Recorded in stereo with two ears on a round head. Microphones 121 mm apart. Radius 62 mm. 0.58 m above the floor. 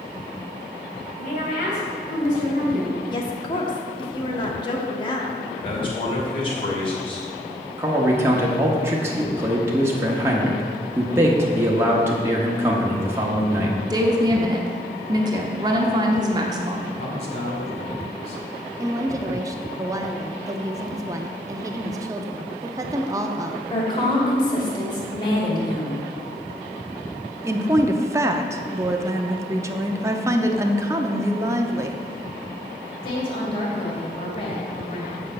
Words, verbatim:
May I ask who Mister London? Yes, of course, if you were not joking now. That is one of his phrases. Carl recounted all the tricks he had played to his friend Heinrich, who begged to be allowed to bear him company the following night. Stay with me a minute. Mitya, run and find his maximum. In one generation, a Waterman had losing his wife and hating his children, he cut them all off. Her calm insistence maddened him. In point of fact, Lord Lambeth rejoined, I find it uncommonly lively. Things on dark lane are red and brown.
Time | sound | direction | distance
1.2 | a woman speaking | 60° left (ahead or behind) | 3.5 m
3.1 | a woman speaking | 35° left (ahead or behind) | 1.3 m
5.6 | a man speaking | 40° left (ahead or behind) | 3 m
7.8 | a man speaking | 20° right (ahead or behind) | 1.1 m
13.9 | a woman speaking | 30° right (ahead or behind) | 0.9 m
17.0 | a man speaking | 50° left (ahead or behind) | 1.9 m
18.8 | a woman speaking | 25° right (ahead or behind) | 0.6 m
23.7 | a woman speaking | 35° left (ahead or behind) | 2.5 m
27.4 | a woman speaking | 20° right (ahead or behind) | 0.6 m
33.0 | a woman speaking | 40° left (ahead or behind) | 2.5 m